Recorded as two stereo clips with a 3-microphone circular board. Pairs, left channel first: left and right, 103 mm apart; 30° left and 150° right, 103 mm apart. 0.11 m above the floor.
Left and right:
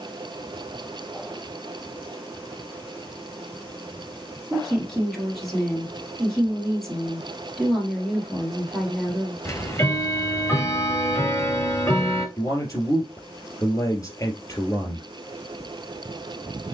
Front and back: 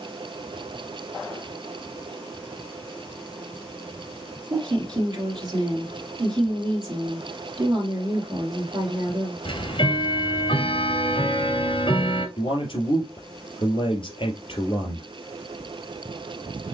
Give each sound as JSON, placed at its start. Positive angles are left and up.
{"t": 4.5, "sound": "a woman speaking", "azimuth_deg": 175, "distance_m": 2.5}
{"t": 9.4, "sound": "ticking", "azimuth_deg": 35, "distance_m": 1.1}
{"t": 12.4, "sound": "a man speaking", "azimuth_deg": 45, "distance_m": 3.0}